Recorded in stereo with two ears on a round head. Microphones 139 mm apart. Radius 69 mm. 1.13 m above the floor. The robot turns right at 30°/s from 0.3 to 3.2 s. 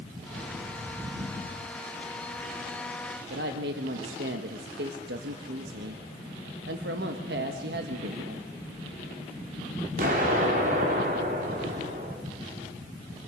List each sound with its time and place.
3.3 s a woman speaking: 75° right (ahead or behind), 1.4 m
10.0 s an explosion: 55° right (ahead or behind), 4 m